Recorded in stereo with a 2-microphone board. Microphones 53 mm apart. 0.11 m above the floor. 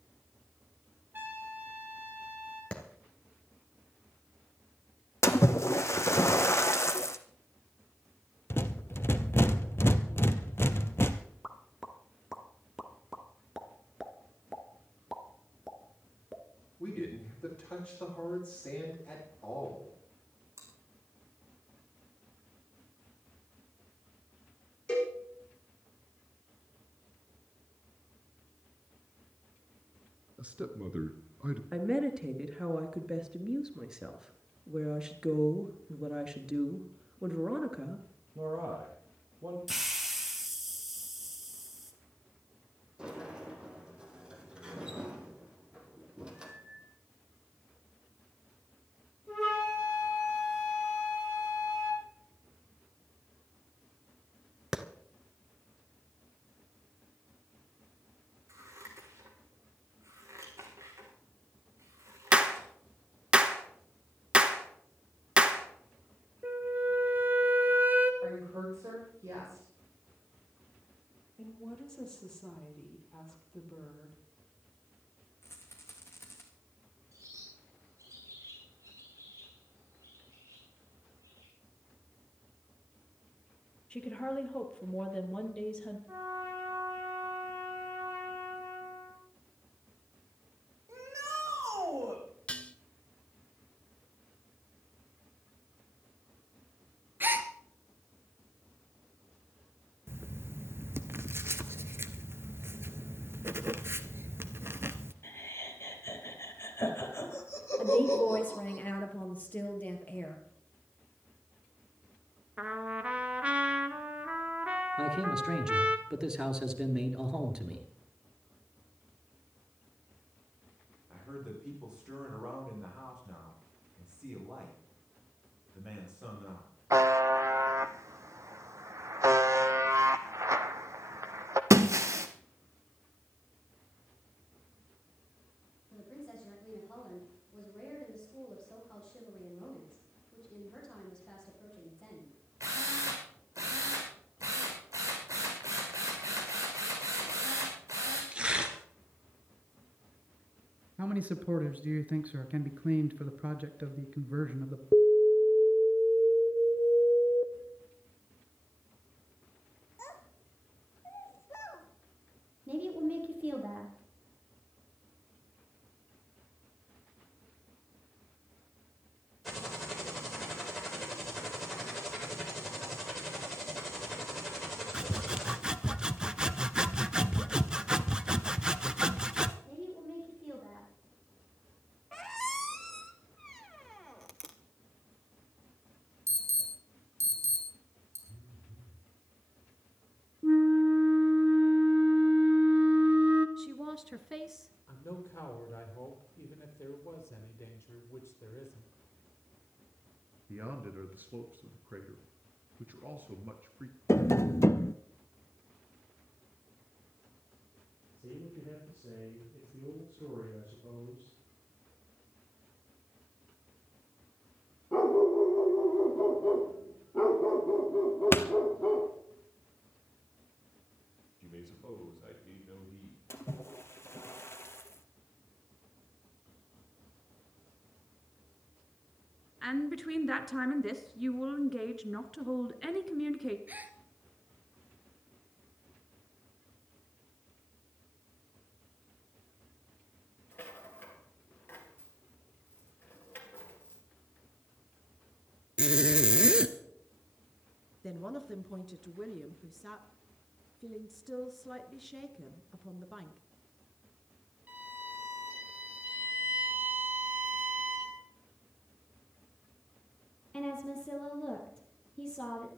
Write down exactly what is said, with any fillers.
We didn't have to touch the hard sand at all. Stepmother, I'd... I meditated how I could best amuse myself, where I should go and what I should do, when Veronica... Nor I. One... Sir? Yes. And what is a society? Asked the bird. She could hardly hope for more than one day's hunt. A deep voice rang out upon the still, damp air. I came a stranger, but this house has been made a home to me. I heard the people stirring around in the house now and see a light. The man sung out. Chivalry and romance, which in her time was fast approaching its end. How many supporters do you think, sir, can be claimed for the project of the conversion of the... Maybe it will make you feel bad. Her face. I'm no coward, I hope, even if there was any danger, which there isn't. Beyond it are the slopes of the crater, which are also much frequent. Say what you have to say. It's the old story, I suppose. You may suppose I paid no heed. And between that time and this, you will engage not to hold any communicate. Then one of them pointed to William, who sat, feeling still slightly shaken, upon the bank. And as Messala looked, he saw that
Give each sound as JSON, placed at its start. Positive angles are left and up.
{"t": 1.1, "sound": "a trumpet", "side_deg": -45, "distance_m": 3.5}
{"t": 2.7, "sound": "a clap", "side_deg": 20, "distance_m": 2.0}
{"t": 5.2, "sound": "a splash", "side_deg": 60, "distance_m": 1.0}
{"t": 8.5, "sound": "a rattle", "side_deg": 55, "distance_m": 1.0}
{"t": 11.4, "sound": "a pop", "side_deg": -10, "distance_m": 1.4}
{"t": 16.8, "sound": "a man speaking", "side_deg": 15, "distance_m": 8.5}
{"t": 20.6, "sound": "chewing", "side_deg": -70, "distance_m": 5.0}
{"t": 24.9, "sound": "a cowbell", "side_deg": 15, "distance_m": 7.0}
{"t": 30.4, "sound": "a man speaking", "side_deg": -25, "distance_m": 1.4}
{"t": 31.7, "sound": "a woman speaking", "side_deg": -10, "distance_m": 1.8}
{"t": 38.4, "sound": "a man speaking", "side_deg": -50, "distance_m": 3.5}
{"t": 39.7, "sound": "a hiss", "side_deg": -5, "distance_m": 1.7}
{"t": 43.0, "sound": "a sliding door", "side_deg": -20, "distance_m": 2.5}
{"t": 49.3, "sound": "a flute", "side_deg": 0, "distance_m": 7.0}
{"t": 54.7, "sound": "a clap", "side_deg": -10, "distance_m": 1.0}
{"t": 58.5, "sound": "scissors", "side_deg": -75, "distance_m": 3.5}
{"t": 62.3, "sound": "a clap", "side_deg": -20, "distance_m": 1.4}
{"t": 66.4, "sound": "a flute", "side_deg": -35, "distance_m": 1.6}
{"t": 68.2, "sound": "a woman speaking", "side_deg": -75, "distance_m": 7.5}
{"t": 71.4, "sound": "a woman speaking", "side_deg": 10, "distance_m": 3.5}
{"t": 75.4, "sound": "a rattle", "side_deg": 45, "distance_m": 3.0}
{"t": 77.1, "sound": "a bird", "side_deg": -80, "distance_m": 5.5}
{"t": 83.9, "sound": "a woman speaking", "side_deg": 15, "distance_m": 2.5}
{"t": 86.1, "sound": "a trumpet", "side_deg": -45, "distance_m": 6.5}
{"t": 90.9, "sound": "a shout", "side_deg": -75, "distance_m": 4.5}
{"t": 92.5, "sound": "dishes clattering", "side_deg": 25, "distance_m": 0.8}
{"t": 97.2, "sound": "a gasp", "side_deg": -40, "distance_m": 1.2}
{"t": 100.1, "sound": "writing", "side_deg": -50, "distance_m": 0.8}
{"t": 105.2, "sound": "laughter", "side_deg": 50, "distance_m": 3.0}
{"t": 107.8, "sound": "a woman speaking", "side_deg": 30, "distance_m": 3.0}
{"t": 112.6, "sound": "a trumpet", "side_deg": -25, "distance_m": 1.1}
{"t": 115.0, "sound": "a man speaking", "side_deg": -10, "distance_m": 2.0}
{"t": 121.1, "sound": "a man speaking", "side_deg": -20, "distance_m": 6.5}
{"t": 126.9, "sound": "a buzzer", "side_deg": -80, "distance_m": 0.8}
{"t": 131.7, "sound": "breaking glass", "side_deg": -75, "distance_m": 1.1}
{"t": 135.9, "sound": "a woman speaking", "side_deg": 15, "distance_m": 6.0}
{"t": 142.6, "sound": "a drill", "side_deg": -85, "distance_m": 5.5}
{"t": 148.3, "sound": "tearing paper", "side_deg": -20, "distance_m": 2.0}
{"t": 151.0, "sound": "a man speaking", "side_deg": -30, "distance_m": 1.5}
{"t": 154.9, "sound": "an alarm", "side_deg": 10, "distance_m": 0.8}
{"t": 160.0, "sound": "a child speaking", "side_deg": 50, "distance_m": 1.8}
{"t": 162.7, "sound": "a woman speaking", "side_deg": -35, "distance_m": 3.5}
{"t": 169.4, "sound": "typing on a keyboard", "side_deg": 0, "distance_m": 9.5}
{"t": 174.9, "sound": "sawing", "side_deg": -15, "distance_m": 0.7}
{"t": 179.7, "sound": "a woman speaking", "side_deg": -10, "distance_m": 9.5}
{"t": 182.1, "sound": "a squeak", "side_deg": 10, "distance_m": 1.1}
{"t": 186.3, "sound": "an alarm", "side_deg": -65, "distance_m": 5.5}
{"t": 188.3, "sound": "a phone buzzing", "side_deg": -55, "distance_m": 3.0}
{"t": 190.4, "sound": "a flute", "side_deg": -30, "distance_m": 1.0}
{"t": 193.6, "sound": "a woman speaking", "side_deg": -10, "distance_m": 1.2}
{"t": 194.9, "sound": "a man speaking", "side_deg": 50, "distance_m": 3.5}
{"t": 200.5, "sound": "a man speaking", "side_deg": -40, "distance_m": 1.5}
{"t": 204.1, "sound": "tapping", "side_deg": 65, "distance_m": 0.5}
{"t": 208.2, "sound": "a man speaking", "side_deg": -35, "distance_m": 5.5}
{"t": 214.9, "sound": "a dog barking", "side_deg": 15, "distance_m": 3.5}
{"t": 218.3, "sound": "a pop", "side_deg": 50, "distance_m": 0.8}
{"t": 221.4, "sound": "a man speaking", "side_deg": -5, "distance_m": 5.0}
{"t": 223.3, "sound": "a splash", "side_deg": 60, "distance_m": 1.3}
{"t": 229.6, "sound": "a woman speaking", "side_deg": 0, "distance_m": 1.1}
{"t": 233.7, "sound": "a gasp", "side_deg": -35, "distance_m": 1.0}
{"t": 240.5, "sound": "a rattle", "side_deg": 35, "distance_m": 2.5}
{"t": 245.8, "sound": "a zipper", "side_deg": -15, "distance_m": 0.7}
{"t": 248.0, "sound": "a woman speaking", "side_deg": 0, "distance_m": 1.4}
{"t": 254.7, "sound": "a violin", "side_deg": -35, "distance_m": 3.5}
{"t": 260.5, "sound": "a woman speaking", "side_deg": 15, "distance_m": 3.0}